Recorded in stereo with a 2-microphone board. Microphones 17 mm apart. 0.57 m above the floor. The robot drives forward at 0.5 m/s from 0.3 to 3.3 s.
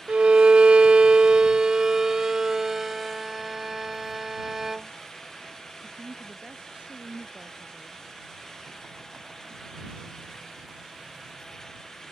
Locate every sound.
0.1 s a violin: 70° right (ahead or behind); by 4.9 s 25° right (ahead or behind)
5.8 s a woman speaking: 80° right